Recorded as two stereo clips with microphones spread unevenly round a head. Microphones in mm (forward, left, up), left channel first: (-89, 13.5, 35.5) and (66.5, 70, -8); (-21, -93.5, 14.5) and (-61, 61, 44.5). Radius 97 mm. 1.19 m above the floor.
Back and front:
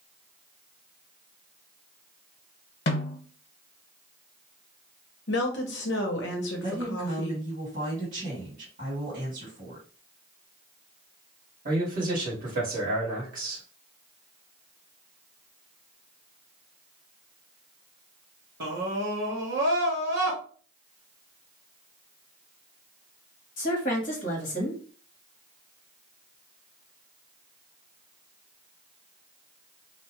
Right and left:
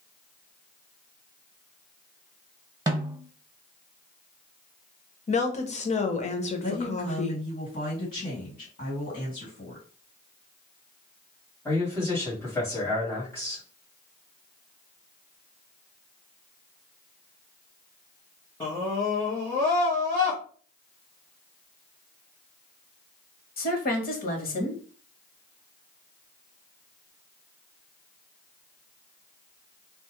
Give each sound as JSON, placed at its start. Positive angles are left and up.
{"t": 2.9, "sound": "a snare drum", "azimuth_deg": 170, "distance_m": 0.8}
{"t": 5.3, "sound": "a woman speaking", "azimuth_deg": -120, "distance_m": 0.8}
{"t": 6.6, "sound": "a woman speaking", "azimuth_deg": -20, "distance_m": 1.8}
{"t": 11.7, "sound": "a man speaking", "azimuth_deg": -5, "distance_m": 1.6}
{"t": 18.6, "sound": "a scream", "azimuth_deg": -5, "distance_m": 1.0}
{"t": 23.6, "sound": "a woman speaking", "azimuth_deg": -105, "distance_m": 1.1}